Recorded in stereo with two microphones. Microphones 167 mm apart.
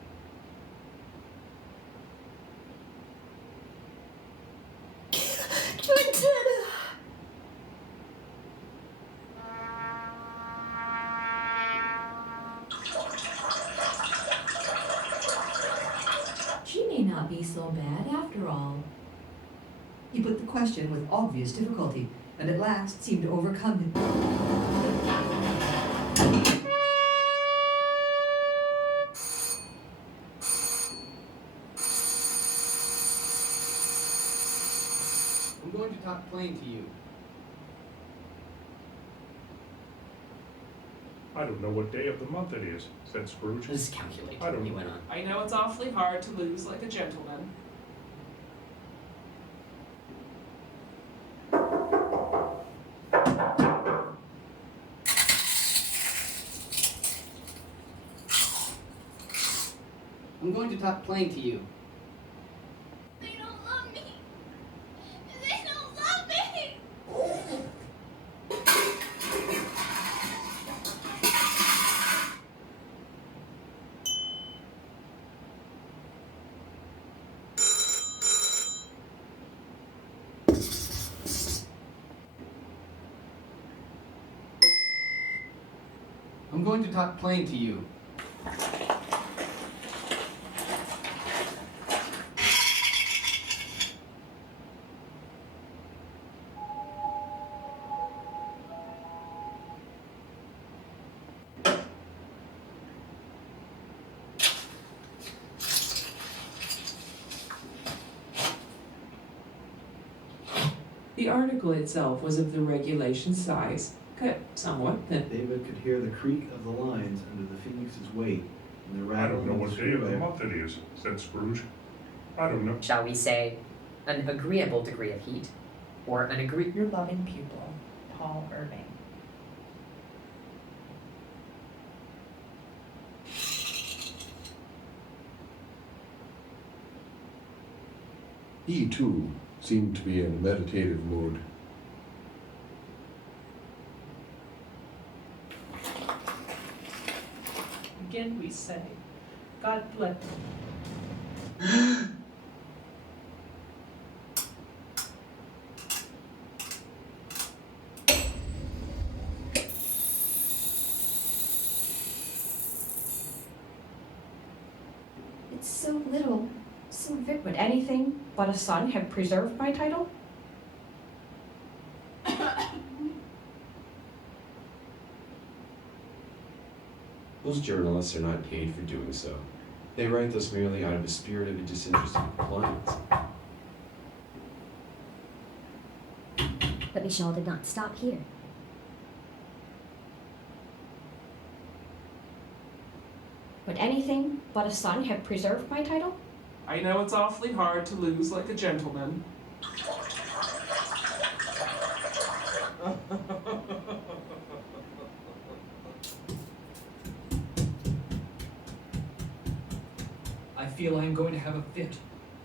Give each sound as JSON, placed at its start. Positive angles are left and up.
{"t": 5.1, "sound": "a sneeze", "side_deg": -30, "distance_m": 0.6}
{"t": 9.3, "sound": "a trumpet", "side_deg": -50, "distance_m": 1.9}
{"t": 12.7, "sound": "a running tap", "side_deg": -55, "distance_m": 1.8}
{"t": 16.6, "sound": "a woman speaking", "side_deg": -50, "distance_m": 1.9}
{"t": 20.1, "sound": "a woman speaking", "side_deg": -50, "distance_m": 1.3}
{"t": 23.9, "sound": "a sliding door", "side_deg": 40, "distance_m": 0.8}
{"t": 26.6, "sound": "a trumpet", "side_deg": -40, "distance_m": 1.5}
{"t": 29.1, "sound": "a doorbell", "side_deg": 15, "distance_m": 0.9}
{"t": 35.6, "sound": "a man speaking", "side_deg": -65, "distance_m": 1.7}
{"t": 41.4, "sound": "a man speaking", "side_deg": 35, "distance_m": 0.6}
{"t": 43.7, "sound": "a man speaking", "side_deg": 30, "distance_m": 0.8}
{"t": 45.1, "sound": "a woman speaking", "side_deg": -45, "distance_m": 1.1}
{"t": 51.5, "sound": "knocking", "side_deg": -60, "distance_m": 1.7}
{"t": 53.2, "sound": "tapping", "side_deg": -25, "distance_m": 0.5}
{"t": 55.0, "sound": "chewing", "side_deg": -70, "distance_m": 1.8}
{"t": 60.4, "sound": "a man speaking", "side_deg": -35, "distance_m": 2.0}
{"t": 63.2, "sound": "crying", "side_deg": -55, "distance_m": 1.8}
{"t": 67.1, "sound": "a zipper", "side_deg": -20, "distance_m": 0.9}
{"t": 68.5, "sound": "dishes clattering", "side_deg": -65, "distance_m": 0.6}
{"t": 74.0, "sound": "a clink", "side_deg": -50, "distance_m": 1.1}
{"t": 77.6, "sound": "a phone ringing", "side_deg": 70, "distance_m": 0.5}
{"t": 80.5, "sound": "writing", "side_deg": 0, "distance_m": 0.7}
{"t": 84.6, "sound": "a bell", "side_deg": -50, "distance_m": 1.6}
{"t": 86.5, "sound": "a man speaking", "side_deg": -25, "distance_m": 1.5}
{"t": 88.2, "sound": "footsteps", "side_deg": 35, "distance_m": 0.8}
{"t": 92.4, "sound": "a whoosh", "side_deg": -25, "distance_m": 1.2}
{"t": 96.6, "sound": "a piano", "side_deg": 40, "distance_m": 0.8}
{"t": 101.6, "sound": "a gunshot", "side_deg": -50, "distance_m": 1.5}
{"t": 104.4, "sound": "a zipper", "side_deg": -65, "distance_m": 1.7}
{"t": 111.2, "sound": "a woman speaking", "side_deg": -60, "distance_m": 1.5}
{"t": 115.3, "sound": "a man speaking", "side_deg": -60, "distance_m": 1.5}
{"t": 119.2, "sound": "a man speaking", "side_deg": -75, "distance_m": 1.8}
{"t": 122.8, "sound": "a man speaking", "side_deg": -10, "distance_m": 0.9}
{"t": 126.7, "sound": "a woman speaking", "side_deg": 45, "distance_m": 0.8}
{"t": 133.2, "sound": "a whoosh", "side_deg": -60, "distance_m": 1.4}
{"t": 138.7, "sound": "a man speaking", "side_deg": -45, "distance_m": 0.9}
{"t": 145.5, "sound": "footsteps", "side_deg": -40, "distance_m": 1.0}
{"t": 148.0, "sound": "a woman speaking", "side_deg": -45, "distance_m": 1.2}
{"t": 150.2, "sound": "an explosion", "side_deg": 40, "distance_m": 0.9}
{"t": 151.6, "sound": "a gasp", "side_deg": -45, "distance_m": 1.6}
{"t": 154.4, "sound": "cutlery clinking", "side_deg": -85, "distance_m": 1.4}
{"t": 158.1, "sound": "hammering", "side_deg": -75, "distance_m": 1.6}
{"t": 159.7, "sound": "keys jangling", "side_deg": 40, "distance_m": 0.5}
{"t": 165.5, "sound": "a woman speaking", "side_deg": -55, "distance_m": 2.0}
{"t": 167.4, "sound": "a woman speaking", "side_deg": 10, "distance_m": 1.0}
{"t": 172.2, "sound": "a cough", "side_deg": 30, "distance_m": 0.7}
{"t": 177.4, "sound": "a man speaking", "side_deg": 35, "distance_m": 0.8}
{"t": 181.9, "sound": "knocking", "side_deg": -70, "distance_m": 1.8}
{"t": 186.9, "sound": "a woman speaking", "side_deg": -10, "distance_m": 0.5}
{"t": 193.7, "sound": "a woman speaking", "side_deg": 40, "distance_m": 0.6}
{"t": 196.7, "sound": "a woman speaking", "side_deg": -20, "distance_m": 1.0}
{"t": 199.6, "sound": "a running tap", "side_deg": -50, "distance_m": 1.5}
{"t": 202.8, "sound": "laughter", "side_deg": 5, "distance_m": 1.0}
{"t": 206.0, "sound": "tape being pulled", "side_deg": -45, "distance_m": 1.6}
{"t": 210.6, "sound": "a man speaking", "side_deg": -50, "distance_m": 1.6}